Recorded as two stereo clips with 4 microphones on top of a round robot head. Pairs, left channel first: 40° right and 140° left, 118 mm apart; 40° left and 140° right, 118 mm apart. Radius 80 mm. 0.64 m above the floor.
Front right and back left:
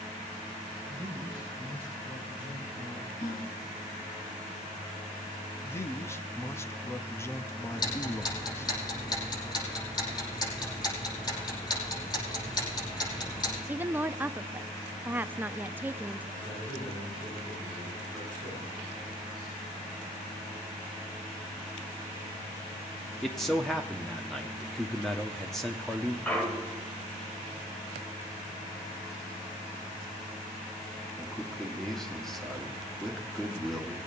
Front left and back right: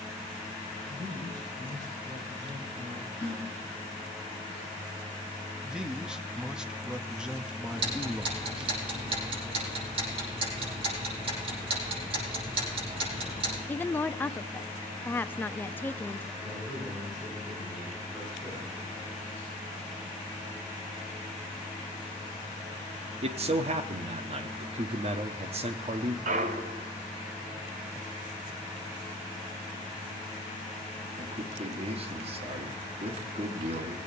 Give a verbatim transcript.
These must represent my These must represent my in-laws. Even Lord Uppercliff, perhaps not yet taken into It so happened that night that Cucumetto had sent Harluca, who produced himself with goodwill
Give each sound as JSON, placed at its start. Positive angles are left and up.
{"t": 0.9, "sound": "a man speaking", "azimuth_deg": -75, "distance_m": 4.0}
{"t": 3.2, "sound": "a gasp", "azimuth_deg": -35, "distance_m": 6.0}
{"t": 5.6, "sound": "a man speaking", "azimuth_deg": -65, "distance_m": 0.9}
{"t": 7.7, "sound": "ticking", "azimuth_deg": -100, "distance_m": 6.0}
{"t": 13.7, "sound": "a woman speaking", "azimuth_deg": 90, "distance_m": 0.5}
{"t": 16.4, "sound": "a man speaking", "azimuth_deg": -15, "distance_m": 7.5}
{"t": 23.2, "sound": "a man speaking", "azimuth_deg": -125, "distance_m": 0.8}
{"t": 26.2, "sound": "a clunk", "azimuth_deg": -120, "distance_m": 1.5}
{"t": 31.2, "sound": "a man speaking", "azimuth_deg": -125, "distance_m": 1.9}